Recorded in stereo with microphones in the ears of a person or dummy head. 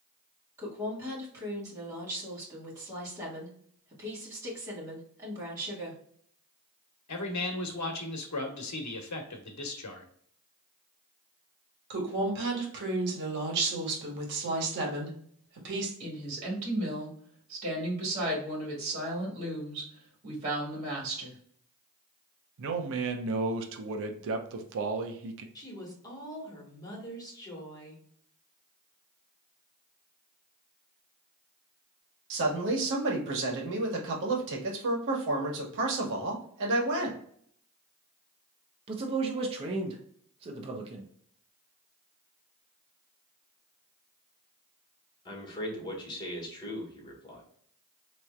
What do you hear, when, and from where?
0.6 s a woman speaking: 20° right (ahead or behind), 2 m
7.1 s a man speaking: 75° left (ahead or behind), 1.0 m
11.9 s a woman speaking: 60° right (ahead or behind), 1.6 m
16.0 s a woman speaking: 40° right (ahead or behind), 2 m
22.6 s a man speaking: 70° right (ahead or behind), 0.8 m
25.6 s a woman speaking: 15° left (ahead or behind), 2 m
32.3 s a man speaking: 70° right (ahead or behind), 1.5 m
38.9 s a man speaking: 35° right (ahead or behind), 0.8 m
45.2 s a man speaking: 20° left (ahead or behind), 1.8 m